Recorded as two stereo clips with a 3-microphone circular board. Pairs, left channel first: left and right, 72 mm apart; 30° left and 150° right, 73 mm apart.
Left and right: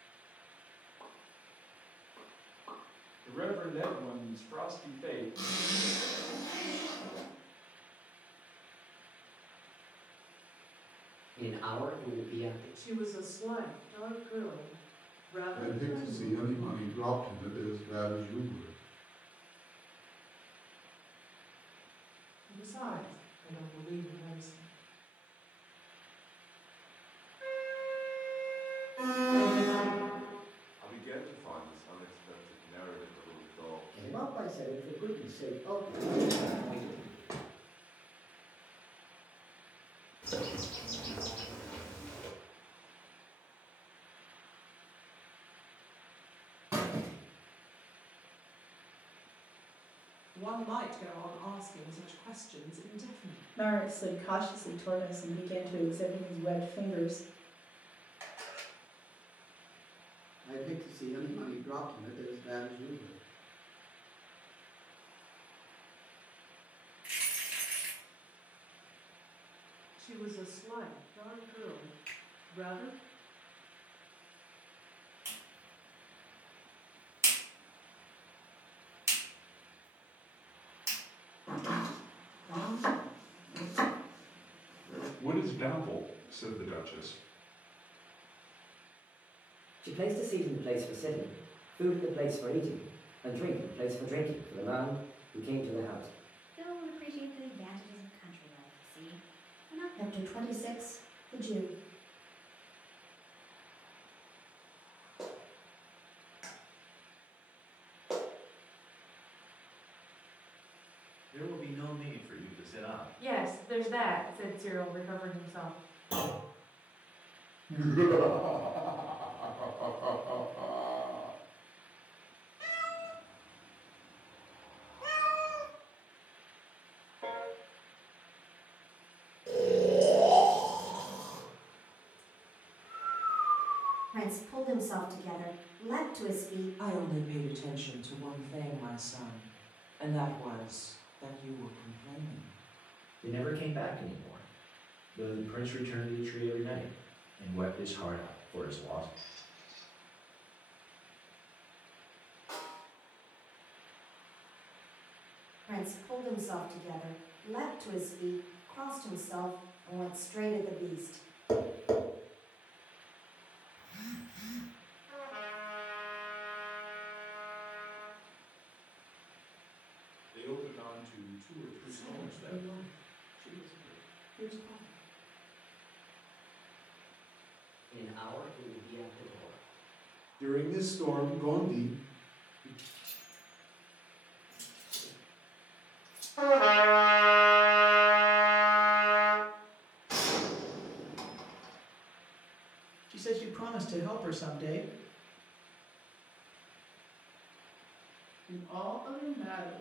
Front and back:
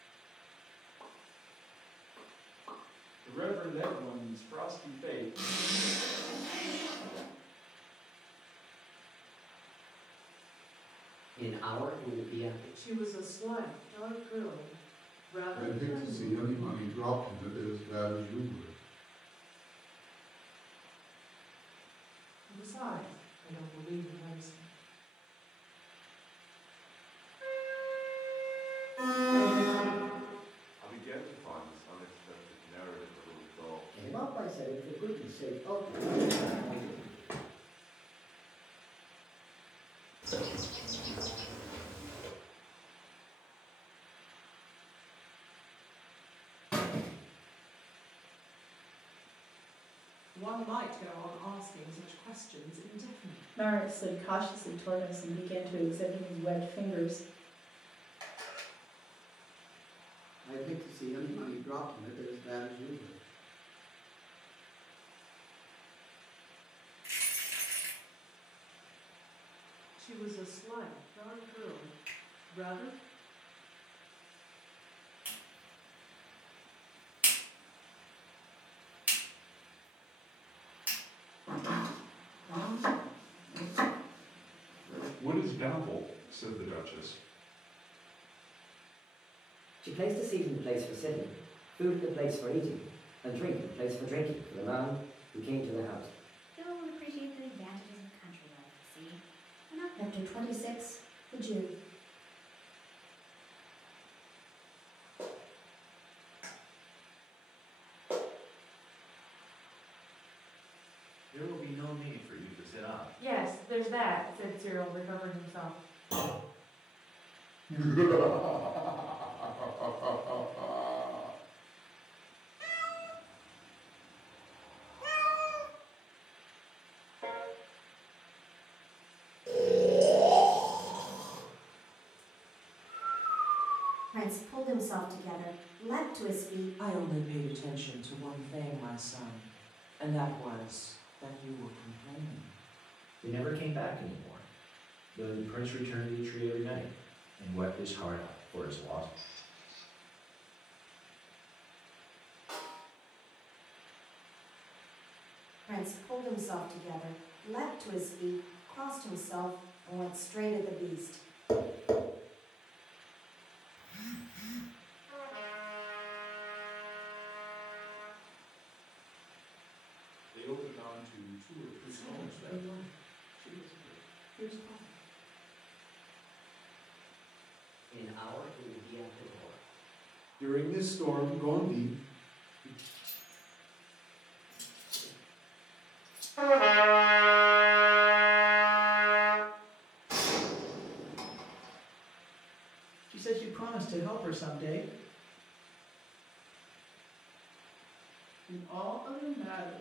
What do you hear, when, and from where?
1.0 s a pop: 140° left, 0.9 m
3.2 s a man speaking: 160° right, 1.1 m
5.3 s a zipper: 115° left, 0.6 m
11.4 s a man speaking: 105° right, 1.0 m
12.8 s a woman speaking: 60° left, 1.0 m
15.5 s a man speaking: 155° left, 1.1 m
22.5 s a woman speaking: 150° left, 1.1 m
27.4 s a flute: 150° right, 1.7 m
29.0 s an alarm: 160° left, 1.0 m
30.8 s a man speaking: 95° left, 0.9 m
33.9 s a man speaking: 50° left, 1.0 m
35.9 s a drawer: 105° right, 0.6 m
40.2 s a bird: 160° left, 0.7 m
46.7 s a squeak: 50° right, 0.9 m
50.4 s a woman speaking: 175° right, 1.1 m
53.6 s a woman speaking: 110° left, 0.8 m
58.2 s a camera shutter: 150° right, 0.8 m
60.4 s a man speaking: 50° right, 0.6 m
67.0 s keys jangling: 155° right, 0.8 m
70.0 s a woman speaking: 85° right, 0.6 m
72.1 s a finger snap: 160° left, 1.1 m
75.2 s a clap: 95° right, 0.9 m
81.5 s chopping: 175° right, 1.8 m
85.2 s a man speaking: 155° left, 1.6 m
89.8 s a man speaking: 85° right, 0.7 m
96.6 s a woman speaking: 50° right, 0.6 m
100.0 s a woman speaking: 145° left, 1.4 m
105.2 s a clap: 170° right, 0.7 m
111.3 s a man speaking: 165° right, 1.0 m
113.2 s a woman speaking: straight behind, 1.7 m
116.1 s a clunk: 160° right, 1.4 m
117.7 s laughter: 50° right, 1.2 m
122.6 s a cat meowing: 70° left, 0.9 m
127.2 s a piano: 115° right, 0.7 m
129.5 s snoring: 155° left, 1.4 m
134.1 s a woman speaking: 145° right, 1.5 m
136.8 s a woman speaking: 75° right, 1.2 m
143.2 s a man speaking: 130° left, 1.0 m
149.2 s a squeak: 165° left, 1.9 m
152.5 s a snare drum: 130° left, 1.0 m
155.7 s a woman speaking: 50° right, 1.0 m
161.5 s tapping: 55° left, 0.8 m
163.8 s a phone buzzing: 80° left, 0.8 m
165.1 s a trumpet: 170° right, 1.1 m
170.3 s a man speaking: 165° right, 1.5 m
171.8 s a woman speaking: 85° right, 0.9 m
177.9 s a man speaking: 170° left, 1.9 m
180.4 s a man speaking: 100° right, 0.8 m
182.8 s keys jangling: 150° right, 1.7 m
186.4 s a trumpet: 90° left, 0.9 m
190.1 s a gunshot: 170° left, 1.5 m
193.1 s a man speaking: 5° right, 0.6 m
198.5 s a woman speaking: 160° right, 0.9 m